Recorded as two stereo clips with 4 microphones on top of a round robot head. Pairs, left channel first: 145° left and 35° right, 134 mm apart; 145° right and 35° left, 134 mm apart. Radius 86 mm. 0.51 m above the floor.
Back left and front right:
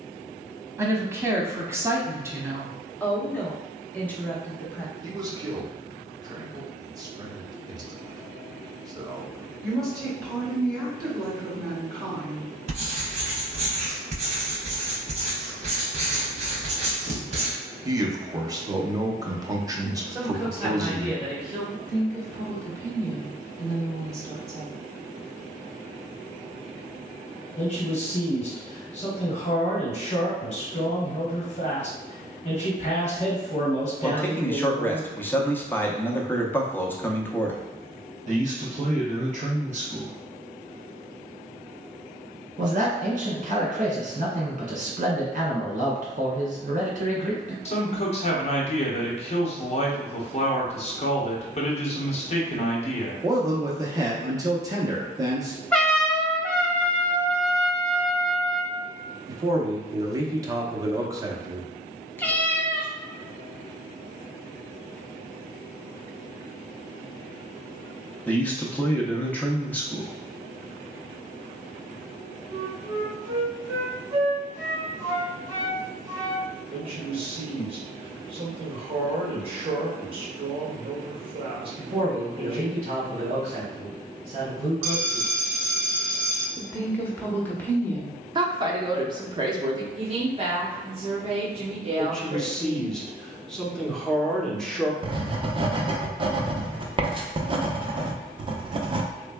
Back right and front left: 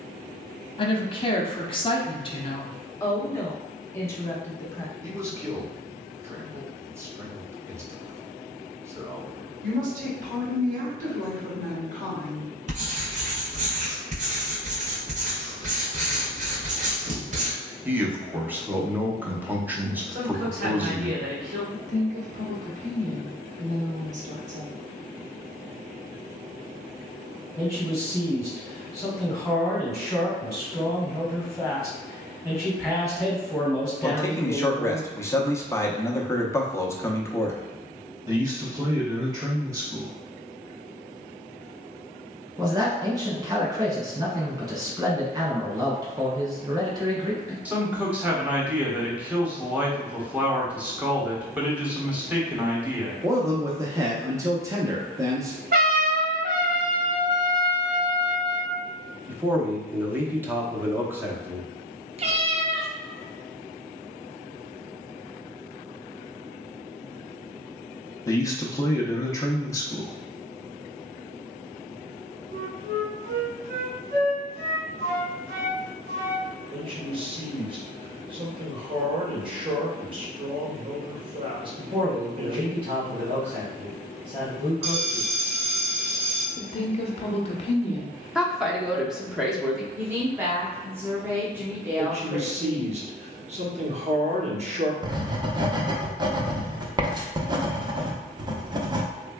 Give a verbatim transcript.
I never cared for excitement, you know. Oh, no, interrupted the practice. He was killed, trampled, and strangled instantly. So, you must take part in the active life of mankind. He, of course, felt no compunctions Some for cooks proposing. Have an idea that it killed. Think of public opinion, and then the woman starts out. Then she was seized. Something hard and sharp and strong held her fast, and she passed head foremost. While taking a short rest, we suddenly spied another herd of buffaloes coming toward us. They used to play it in a training school. Was that ancient Callicratus nothing but a splendid animal loved for his hereditary Greek? Some cooks have an idea that it kills the life of a flower to scald it, but it is a mistaken idea. Boil them with the head until tender, then... Before me, in the leafy top of an oak sapling, they used to play it in a training school. Then she was seized. Something hard and sharp and strong held her fast. Before me, in the leafy top of an oak sapling, sat a blue cookie. Think of public opinion. Cockfighting owed him some praiseworthy. He leaned back and surveyed Jimmy Dale. Then she was seized. Something hard and sharp.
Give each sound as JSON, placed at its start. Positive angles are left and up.
{"t": 0.8, "sound": "a woman speaking", "azimuth_deg": -105, "distance_m": 1.0}
{"t": 3.0, "sound": "a woman speaking", "azimuth_deg": -165, "distance_m": 1.2}
{"t": 5.0, "sound": "a man speaking", "azimuth_deg": -15, "distance_m": 1.3}
{"t": 9.6, "sound": "a woman speaking", "azimuth_deg": 25, "distance_m": 1.9}
{"t": 12.7, "sound": "writing", "azimuth_deg": 5, "distance_m": 1.2}
{"t": 17.9, "sound": "a man speaking", "azimuth_deg": -25, "distance_m": 0.8}
{"t": 20.1, "sound": "a man speaking", "azimuth_deg": 20, "distance_m": 2.0}
{"t": 21.7, "sound": "a woman speaking", "azimuth_deg": 25, "distance_m": 1.7}
{"t": 27.6, "sound": "a man speaking", "azimuth_deg": 130, "distance_m": 1.7}
{"t": 34.0, "sound": "a man speaking", "azimuth_deg": -165, "distance_m": 0.7}
{"t": 38.3, "sound": "a man speaking", "azimuth_deg": -25, "distance_m": 1.7}
{"t": 42.6, "sound": "a man speaking", "azimuth_deg": -25, "distance_m": 1.6}
{"t": 47.6, "sound": "a man speaking", "azimuth_deg": 115, "distance_m": 1.2}
{"t": 53.2, "sound": "a man speaking", "azimuth_deg": -5, "distance_m": 0.7}
{"t": 55.7, "sound": "a trumpet", "azimuth_deg": 60, "distance_m": 0.9}
{"t": 59.3, "sound": "a man speaking", "azimuth_deg": -20, "distance_m": 0.9}
{"t": 62.2, "sound": "a cat meowing", "azimuth_deg": 70, "distance_m": 0.6}
{"t": 68.3, "sound": "a man speaking", "azimuth_deg": -155, "distance_m": 0.6}
{"t": 72.5, "sound": "a flute", "azimuth_deg": 30, "distance_m": 1.3}
{"t": 76.7, "sound": "a man speaking", "azimuth_deg": -5, "distance_m": 1.8}
{"t": 81.8, "sound": "a man speaking", "azimuth_deg": -15, "distance_m": 1.7}
{"t": 84.8, "sound": "a bell", "azimuth_deg": -5, "distance_m": 0.8}
{"t": 86.6, "sound": "a woman speaking", "azimuth_deg": -150, "distance_m": 0.9}
{"t": 88.3, "sound": "a woman speaking", "azimuth_deg": -45, "distance_m": 0.8}
{"t": 90.0, "sound": "a woman speaking", "azimuth_deg": -30, "distance_m": 1.0}
{"t": 92.0, "sound": "a man speaking", "azimuth_deg": 55, "distance_m": 1.1}
{"t": 95.0, "sound": "writing", "azimuth_deg": -5, "distance_m": 0.7}